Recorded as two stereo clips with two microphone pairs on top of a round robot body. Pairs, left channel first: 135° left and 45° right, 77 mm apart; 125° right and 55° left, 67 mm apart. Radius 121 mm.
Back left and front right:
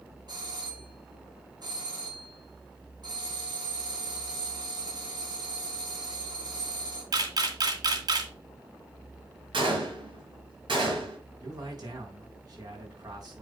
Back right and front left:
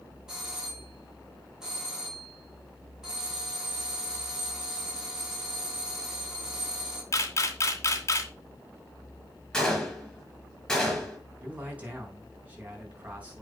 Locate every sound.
0.3 s a doorbell: 25° right, 4.5 m
7.1 s a camera shutter: 80° right, 2.5 m
9.5 s a gunshot: 45° right, 4.5 m
11.4 s a man speaking: 10° right, 4.5 m